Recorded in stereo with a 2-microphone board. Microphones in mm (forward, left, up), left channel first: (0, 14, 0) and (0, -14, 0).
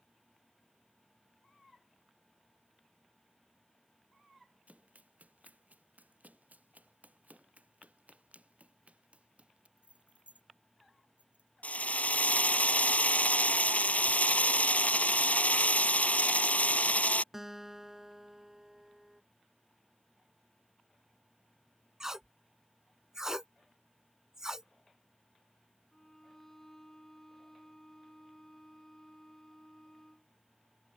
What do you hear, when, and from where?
4.7 s running footsteps: 70° right (ahead or behind); by 9.7 s 45° right (ahead or behind)
9.8 s keys jangling: 55° right (ahead or behind)
11.6 s a drill: 70° left (ahead or behind)
17.3 s a guitar: 15° right (ahead or behind)
22.0 s tape being pulled: 20° right (ahead or behind)
25.9 s a violin: 20° left (ahead or behind)